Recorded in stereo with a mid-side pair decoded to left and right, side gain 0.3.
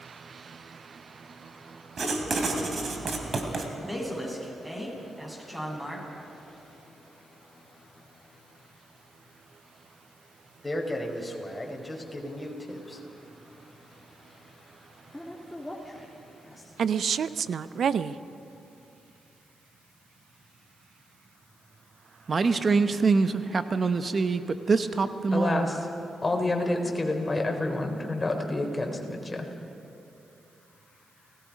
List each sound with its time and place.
2.0 s writing: 55° right, 3 m
3.8 s a man speaking: 10° right, 9.5 m
10.6 s a man speaking: 25° left, 5 m
15.1 s a woman speaking: 10° left, 3.5 m
16.8 s a woman speaking: 70° right, 0.7 m
22.3 s a man speaking: 45° right, 1.1 m
25.3 s a woman speaking: 35° left, 4 m